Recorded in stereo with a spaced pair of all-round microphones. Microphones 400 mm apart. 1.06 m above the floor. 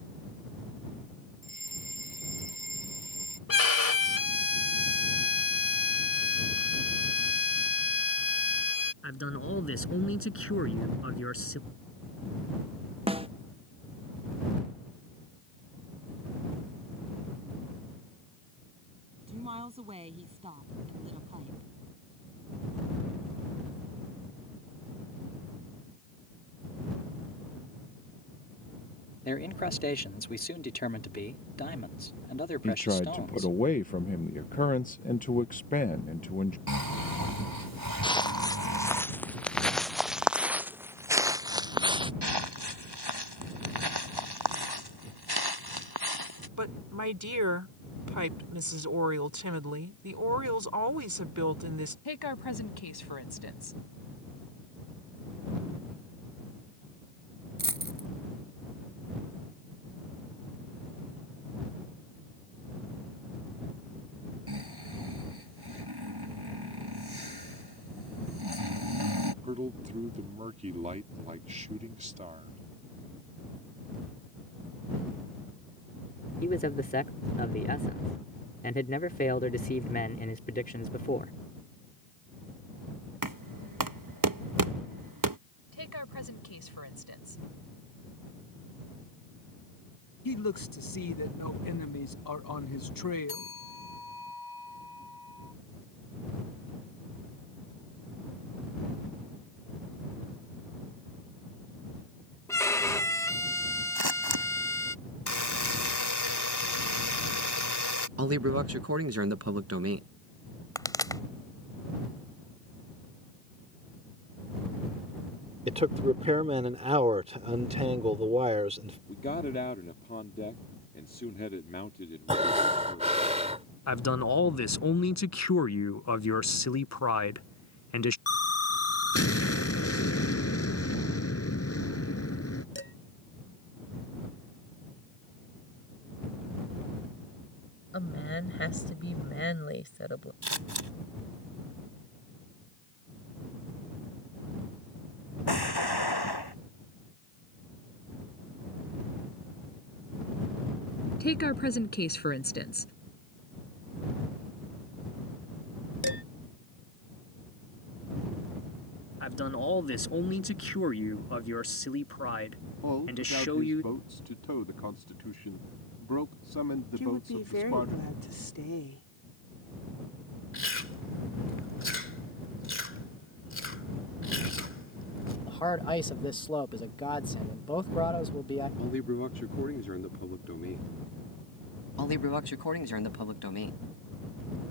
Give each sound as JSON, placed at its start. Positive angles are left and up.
{"t": 1.4, "sound": "a fire alarm", "side_deg": 20}
{"t": 3.5, "sound": "a violin", "side_deg": 55}
{"t": 9.0, "sound": "a man speaking", "side_deg": 30}
{"t": 13.1, "sound": "a snare drum", "side_deg": -15}
{"t": 19.3, "sound": "a woman speaking", "side_deg": -15}
{"t": 29.2, "sound": "a man speaking", "side_deg": 20}
{"t": 32.6, "sound": "a man speaking", "side_deg": 20}
{"t": 36.7, "sound": "snoring", "side_deg": -55}
{"t": 38.0, "sound": "footsteps", "side_deg": 10}
{"t": 42.2, "sound": "footsteps", "side_deg": -85}
{"t": 46.6, "sound": "a woman speaking", "side_deg": -45}
{"t": 52.0, "sound": "a woman speaking", "side_deg": 70}
{"t": 57.6, "sound": "a dropped coin", "side_deg": -55}
{"t": 64.5, "sound": "snoring", "side_deg": -70}
{"t": 69.4, "sound": "a man speaking", "side_deg": -15}
{"t": 76.4, "sound": "a man speaking", "side_deg": 20}
{"t": 83.2, "sound": "knocking", "side_deg": -55}
{"t": 85.7, "sound": "a woman speaking", "side_deg": 60}
{"t": 90.2, "sound": "a man speaking", "side_deg": 55}
{"t": 93.3, "sound": "a bell", "side_deg": 70}
{"t": 102.5, "sound": "a violin", "side_deg": 5}
{"t": 104.0, "sound": "scissors", "side_deg": -70}
{"t": 105.3, "sound": "a buzzer", "side_deg": 75}
{"t": 108.2, "sound": "a man speaking", "side_deg": -35}
{"t": 110.8, "sound": "a pop", "side_deg": 10}
{"t": 115.7, "sound": "a man speaking", "side_deg": -15}
{"t": 119.1, "sound": "a man speaking", "side_deg": 20}
{"t": 122.3, "sound": "breathing", "side_deg": -15}
{"t": 123.9, "sound": "a man speaking", "side_deg": 45}
{"t": 128.3, "sound": "an explosion", "side_deg": 35}
{"t": 132.8, "sound": "dishes clattering", "side_deg": 30}
{"t": 137.9, "sound": "a woman speaking", "side_deg": 30}
{"t": 140.4, "sound": "scissors", "side_deg": -80}
{"t": 145.5, "sound": "an explosion", "side_deg": 70}
{"t": 151.2, "sound": "a woman speaking", "side_deg": 25}
{"t": 156.0, "sound": "dishes clattering", "side_deg": 65}
{"t": 159.2, "sound": "a man speaking", "side_deg": 35}
{"t": 162.8, "sound": "a man speaking", "side_deg": 65}
{"t": 167.0, "sound": "a woman speaking", "side_deg": 55}
{"t": 170.5, "sound": "chewing", "side_deg": 30}
{"t": 175.5, "sound": "a man speaking", "side_deg": 10}
{"t": 178.8, "sound": "a man speaking", "side_deg": 30}
{"t": 182.0, "sound": "a man speaking", "side_deg": 75}